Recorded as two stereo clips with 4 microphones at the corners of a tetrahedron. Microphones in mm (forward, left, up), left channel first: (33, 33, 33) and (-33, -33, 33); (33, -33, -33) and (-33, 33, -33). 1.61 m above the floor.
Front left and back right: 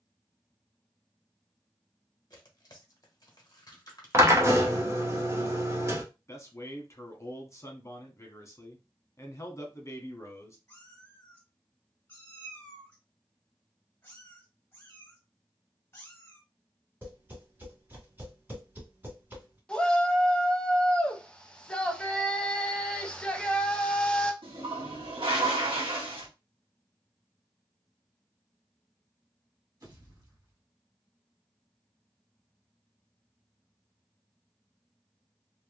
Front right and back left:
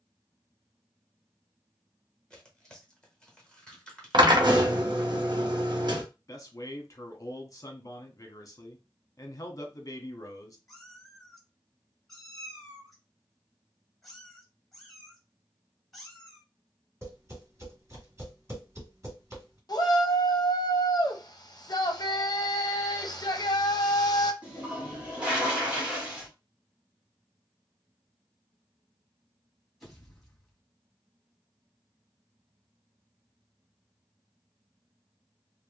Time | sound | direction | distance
2.3 | tearing paper | 30° left | 1.1 m
4.1 | a drill | 165° left | 0.7 m
6.3 | a man speaking | straight ahead | 0.9 m
10.7 | a cat meowing | 40° left | 1.7 m
17.0 | tapping | 170° left | 1.9 m
19.7 | a shout | 30° right | 0.7 m
24.4 | a toilet flushing | 150° right | 1.1 m
29.8 | a pop | 135° right | 1.7 m